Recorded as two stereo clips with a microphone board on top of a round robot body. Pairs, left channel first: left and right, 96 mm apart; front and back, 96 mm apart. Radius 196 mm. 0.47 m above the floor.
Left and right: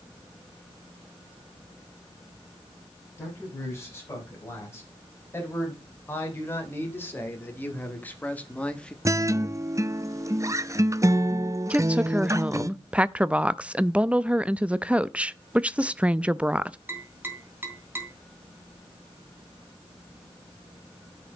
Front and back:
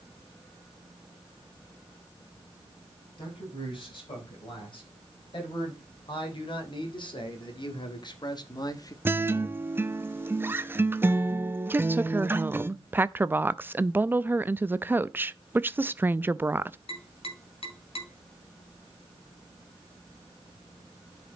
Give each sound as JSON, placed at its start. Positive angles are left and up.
{"t": 3.2, "sound": "a man speaking", "azimuth_deg": 30, "distance_m": 5.5}
{"t": 9.1, "sound": "a guitar", "azimuth_deg": -125, "distance_m": 0.9}
{"t": 11.7, "sound": "a woman speaking", "azimuth_deg": -150, "distance_m": 0.7}
{"t": 16.9, "sound": "tapping", "azimuth_deg": -20, "distance_m": 3.0}